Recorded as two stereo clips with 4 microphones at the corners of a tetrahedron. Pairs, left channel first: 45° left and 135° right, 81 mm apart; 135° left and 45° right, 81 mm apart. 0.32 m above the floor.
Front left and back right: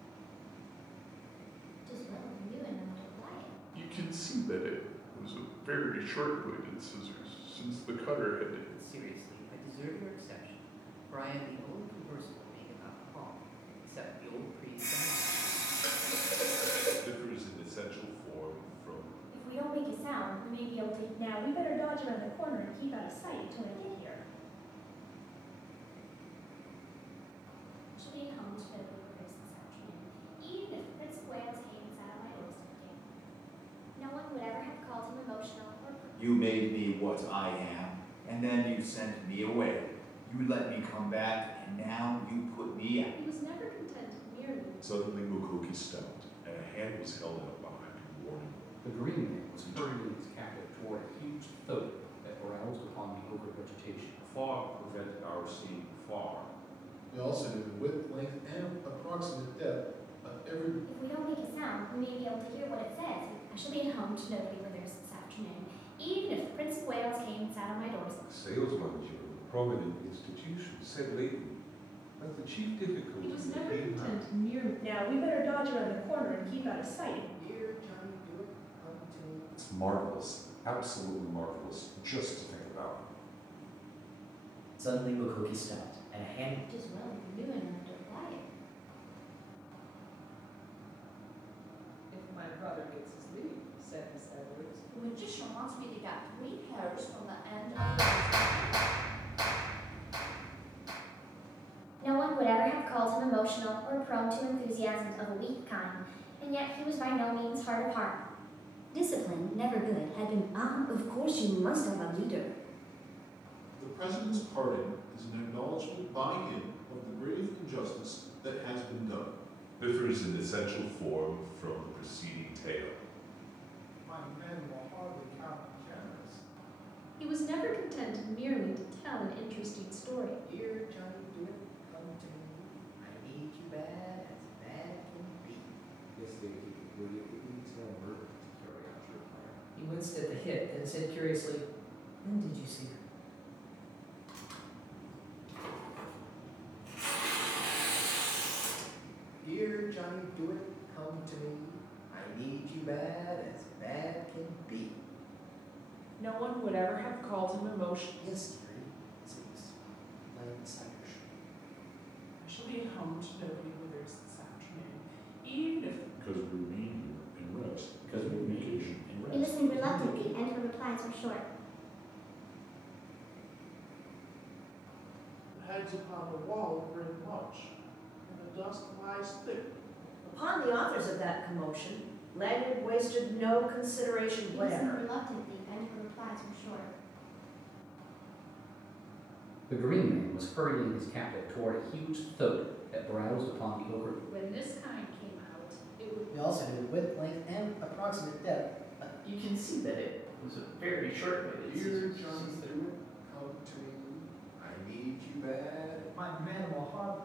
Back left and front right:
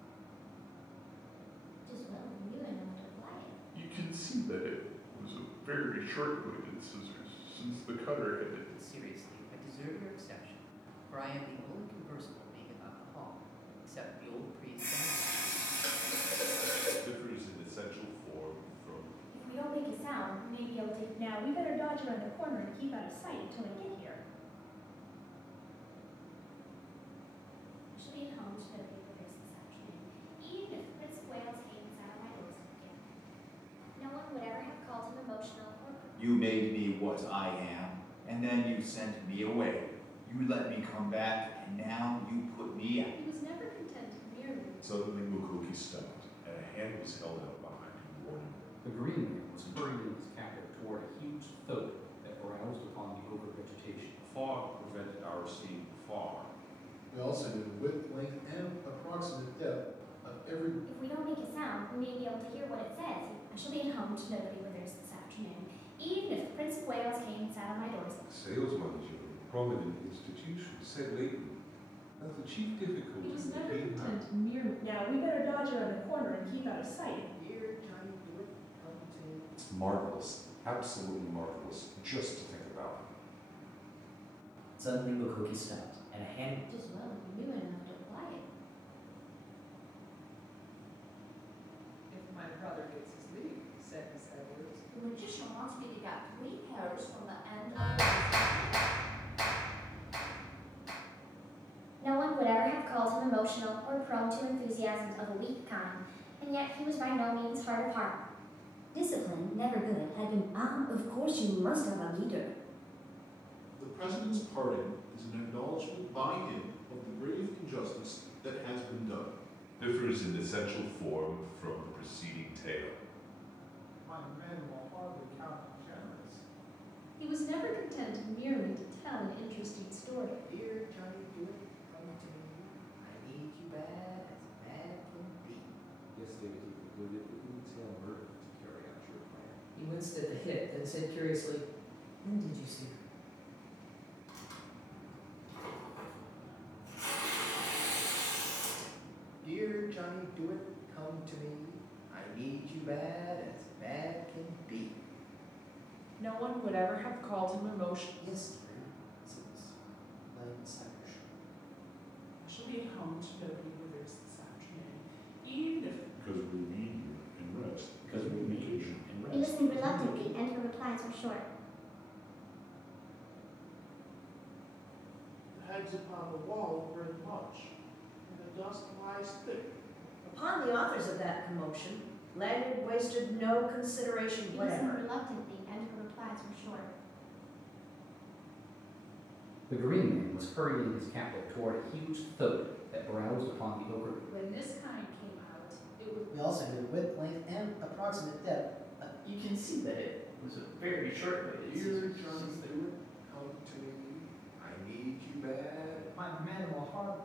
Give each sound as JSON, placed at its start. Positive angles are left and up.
{"t": 1.9, "sound": "a woman speaking", "azimuth_deg": 135, "distance_m": 1.5}
{"t": 3.7, "sound": "a man speaking", "azimuth_deg": -60, "distance_m": 0.9}
{"t": 8.7, "sound": "a man speaking", "azimuth_deg": -130, "distance_m": 0.9}
{"t": 14.8, "sound": "a running tap", "azimuth_deg": 80, "distance_m": 1.1}
{"t": 17.0, "sound": "a man speaking", "azimuth_deg": -60, "distance_m": 1.0}
{"t": 19.3, "sound": "a woman speaking", "azimuth_deg": -165, "distance_m": 1.8}
{"t": 21.2, "sound": "a woman speaking", "azimuth_deg": 70, "distance_m": 1.1}
{"t": 27.9, "sound": "a woman speaking", "azimuth_deg": 75, "distance_m": 2.0}
{"t": 34.0, "sound": "a woman speaking", "azimuth_deg": -165, "distance_m": 0.9}
{"t": 36.2, "sound": "a man speaking", "azimuth_deg": 75, "distance_m": 1.1}
{"t": 43.2, "sound": "a woman speaking", "azimuth_deg": -165, "distance_m": 1.0}
{"t": 44.8, "sound": "a man speaking", "azimuth_deg": 105, "distance_m": 0.9}
{"t": 48.8, "sound": "a man speaking", "azimuth_deg": 85, "distance_m": 1.6}
{"t": 54.2, "sound": "a man speaking", "azimuth_deg": 40, "distance_m": 1.0}
{"t": 57.1, "sound": "a man speaking", "azimuth_deg": 150, "distance_m": 1.4}
{"t": 60.9, "sound": "a woman speaking", "azimuth_deg": 55, "distance_m": 1.7}
{"t": 63.5, "sound": "a woman speaking", "azimuth_deg": -80, "distance_m": 1.1}
{"t": 68.2, "sound": "a man speaking", "azimuth_deg": 35, "distance_m": 2.0}
{"t": 73.2, "sound": "a woman speaking", "azimuth_deg": -65, "distance_m": 1.8}
{"t": 74.8, "sound": "a woman speaking", "azimuth_deg": 135, "distance_m": 1.7}
{"t": 77.4, "sound": "a man speaking", "azimuth_deg": -110, "distance_m": 1.9}
{"t": 79.5, "sound": "a man speaking", "azimuth_deg": 30, "distance_m": 1.7}
{"t": 84.8, "sound": "a man speaking", "azimuth_deg": -95, "distance_m": 1.5}
{"t": 86.7, "sound": "a woman speaking", "azimuth_deg": 120, "distance_m": 1.6}
{"t": 92.1, "sound": "a woman speaking", "azimuth_deg": -135, "distance_m": 1.5}
{"t": 94.9, "sound": "a woman speaking", "azimuth_deg": -100, "distance_m": 1.9}
{"t": 97.8, "sound": "a clap", "azimuth_deg": -140, "distance_m": 2.0}
{"t": 102.0, "sound": "a woman speaking", "azimuth_deg": -10, "distance_m": 1.4}
{"t": 108.9, "sound": "a woman speaking", "azimuth_deg": 135, "distance_m": 1.0}
{"t": 110.5, "sound": "a woman speaking", "azimuth_deg": -80, "distance_m": 1.0}
{"t": 113.8, "sound": "a man speaking", "azimuth_deg": -145, "distance_m": 2.0}
{"t": 119.8, "sound": "a man speaking", "azimuth_deg": -155, "distance_m": 1.4}
{"t": 124.0, "sound": "a man speaking", "azimuth_deg": -90, "distance_m": 1.8}
{"t": 127.2, "sound": "a woman speaking", "azimuth_deg": 125, "distance_m": 1.2}
{"t": 130.5, "sound": "a man speaking", "azimuth_deg": -70, "distance_m": 1.5}
{"t": 136.2, "sound": "a man speaking", "azimuth_deg": -155, "distance_m": 1.9}
{"t": 139.8, "sound": "a man speaking", "azimuth_deg": 105, "distance_m": 1.7}
{"t": 144.3, "sound": "tearing paper", "azimuth_deg": 130, "distance_m": 1.6}
{"t": 149.4, "sound": "a man speaking", "azimuth_deg": 15, "distance_m": 1.0}
{"t": 156.2, "sound": "a woman speaking", "azimuth_deg": -105, "distance_m": 0.9}
{"t": 158.2, "sound": "a man speaking", "azimuth_deg": 135, "distance_m": 1.5}
{"t": 162.4, "sound": "a woman speaking", "azimuth_deg": 110, "distance_m": 2.0}
{"t": 166.1, "sound": "a man speaking", "azimuth_deg": -85, "distance_m": 1.1}
{"t": 168.0, "sound": "a man speaking", "azimuth_deg": -105, "distance_m": 1.1}
{"t": 169.3, "sound": "a woman speaking", "azimuth_deg": 10, "distance_m": 1.0}
{"t": 175.5, "sound": "a woman speaking", "azimuth_deg": -80, "distance_m": 2.0}
{"t": 180.2, "sound": "a woman speaking", "azimuth_deg": -165, "distance_m": 1.3}
{"t": 184.5, "sound": "a woman speaking", "azimuth_deg": 35, "distance_m": 1.8}
{"t": 189.7, "sound": "a man speaking", "azimuth_deg": -30, "distance_m": 1.6}
{"t": 194.3, "sound": "a woman speaking", "azimuth_deg": 155, "distance_m": 1.2}
{"t": 196.3, "sound": "a man speaking", "azimuth_deg": -5, "distance_m": 1.3}
{"t": 199.2, "sound": "a man speaking", "azimuth_deg": -75, "distance_m": 1.2}
{"t": 201.7, "sound": "a man speaking", "azimuth_deg": -105, "distance_m": 2.0}
{"t": 206.1, "sound": "a man speaking", "azimuth_deg": -170, "distance_m": 1.8}